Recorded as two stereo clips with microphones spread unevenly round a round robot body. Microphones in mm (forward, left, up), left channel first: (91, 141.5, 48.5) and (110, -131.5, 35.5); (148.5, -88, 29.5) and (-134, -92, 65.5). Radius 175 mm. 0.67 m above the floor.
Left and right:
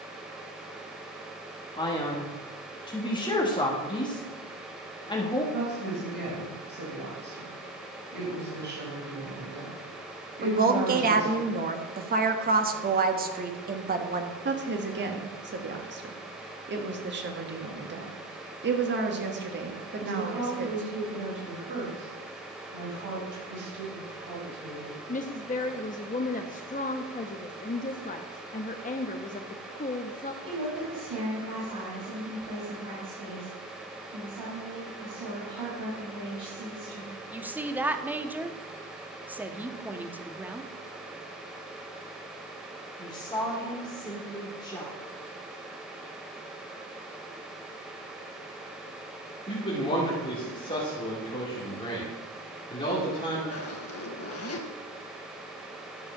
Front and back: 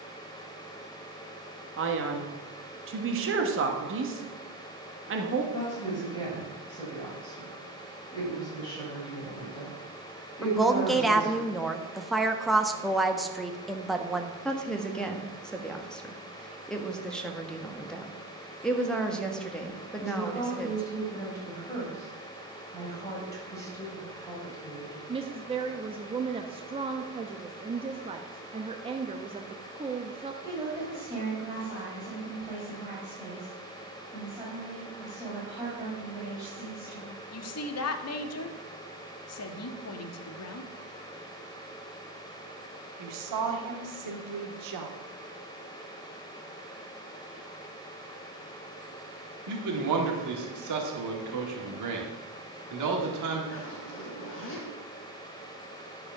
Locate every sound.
1.8 s a man speaking: 160° left, 1.4 m
5.5 s a woman speaking: 75° right, 3.5 m
10.4 s a woman speaking: 80° right, 1.0 m
14.4 s a woman speaking: 75° right, 1.4 m
20.0 s a woman speaking: 80° right, 5 m
25.1 s a woman speaking: 115° left, 0.5 m
30.4 s a woman speaking: 105° right, 4 m
37.3 s a woman speaking: 5° right, 1.0 m
43.0 s a woman speaking: 170° left, 1.5 m
49.5 s a man speaking: 165° left, 2.0 m
53.5 s a zipper: 55° left, 1.4 m